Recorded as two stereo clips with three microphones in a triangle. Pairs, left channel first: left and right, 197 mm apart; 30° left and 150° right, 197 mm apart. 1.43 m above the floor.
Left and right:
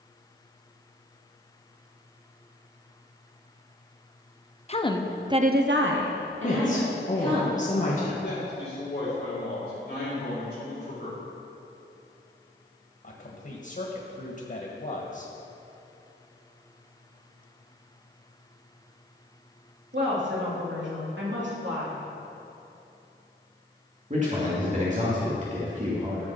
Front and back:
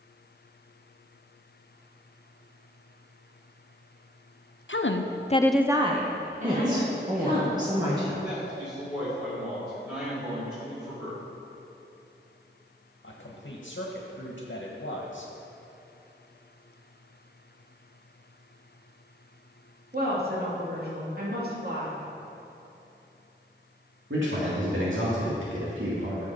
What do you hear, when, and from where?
4.7 s a woman speaking: 35° left, 1.0 m; by 7.4 s 105° right, 3 m
6.4 s a woman speaking: 140° left, 1.5 m
8.2 s a man speaking: 130° left, 4 m
13.0 s a man speaking: 50° left, 1.4 m
19.9 s a woman speaking: 110° right, 2.5 m
24.1 s a man speaking: 140° right, 2.5 m